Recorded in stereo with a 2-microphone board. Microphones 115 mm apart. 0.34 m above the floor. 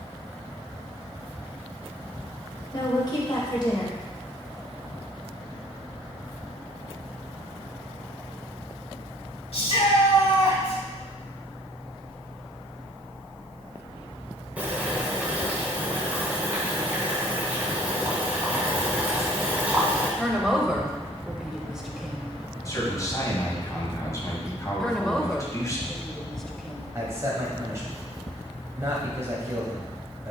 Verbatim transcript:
No, we'll keep that for dinner. Turn him over, repeated Mister King. Certain cyanide compounds might be powerful. Turn him over, to do so. Repeated Mister King. I accept my punishment. Not because I killed him.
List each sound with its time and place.
2.7 s a woman speaking: 40° left (ahead or behind), 1.4 m
9.5 s a shout: 65° left (ahead or behind), 2.5 m
14.6 s boiling: 15° right (ahead or behind), 2.5 m
20.2 s a woman speaking: 5° right (ahead or behind), 1.3 m
22.6 s a man speaking: 30° left (ahead or behind), 2.5 m
24.8 s a woman speaking: 5° left (ahead or behind), 0.8 m
26.9 s a man speaking: 25° right (ahead or behind), 1.5 m